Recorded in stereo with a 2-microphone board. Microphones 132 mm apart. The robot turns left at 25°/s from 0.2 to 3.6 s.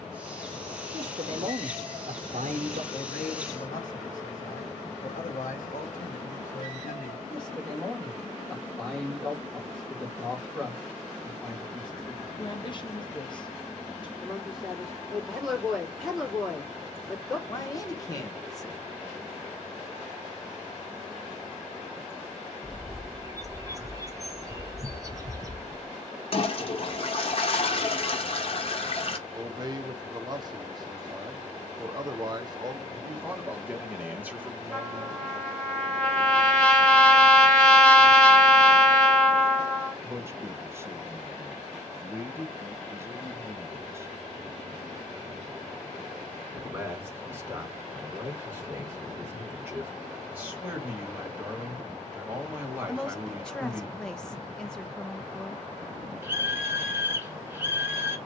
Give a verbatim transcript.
Just for the moment. That's fine. What we're really for the last episode there. But otherwise, all attention to Emily. Mister Maloney. That fine dog fox with the dark brown. And find it mystery. The ambition is this. The monkey shouted, "Hey, peddler boy, peddler boy, let's go buy any cans." Obey with velocity sometime, or otherwise, all. Have you thought about getting an answer from the young man? Much better, sir. Read it at his own hands. At last he stopped and wiped his face with his handkerchief. I swear to you, my darling, that all my life the most I will picturesque be place, answered Colonel McCoy.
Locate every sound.
0.9 s a man speaking: 40° right, 0.9 m; by 2.8 s 85° right, 0.9 m
2.9 s a man speaking: 75° left (ahead or behind), 1.0 m; by 7.2 s 80° left, 1.0 m
7.3 s a man speaking: 10° left (ahead or behind), 2 m
12.4 s a woman speaking: 35° left (ahead or behind), 0.8 m
14.2 s a woman speaking: centre (ahead or behind), 2.5 m
17.5 s a man speaking: 25° left (ahead or behind), 1.3 m
22.6 s a bird: 25° right (ahead or behind), 0.7 m
26.3 s a toilet flushing: 45° left (ahead or behind), 1.0 m
29.3 s a man speaking: 30° right (ahead or behind), 1.0 m
32.9 s a man speaking: 15° right (ahead or behind), 1.5 m
34.7 s a trumpet: 5° left (ahead or behind), 2 m
40.0 s a man speaking: 20° right (ahead or behind), 0.7 m
46.5 s a man speaking: 15° right (ahead or behind), 3 m
50.3 s a man speaking: 15° right (ahead or behind), 2.5 m
52.9 s a woman speaking: 5° left (ahead or behind), 0.8 m
56.2 s a scream: 15° right (ahead or behind), 3 m